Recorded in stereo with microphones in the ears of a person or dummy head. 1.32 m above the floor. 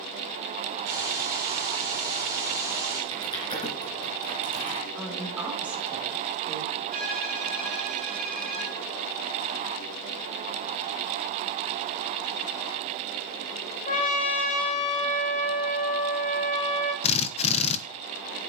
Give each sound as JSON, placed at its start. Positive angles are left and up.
{"t": 0.9, "sound": "a hiss", "side_deg": -20, "distance_m": 7.0}
{"t": 3.1, "sound": "typing on a keyboard", "side_deg": 20, "distance_m": 2.5}
{"t": 5.0, "sound": "a woman speaking", "side_deg": -10, "distance_m": 5.0}
{"t": 6.9, "sound": "a violin", "side_deg": 5, "distance_m": 5.5}
{"t": 13.9, "sound": "a trumpet", "side_deg": 35, "distance_m": 1.5}
{"t": 17.0, "sound": "a drill", "side_deg": 35, "distance_m": 1.0}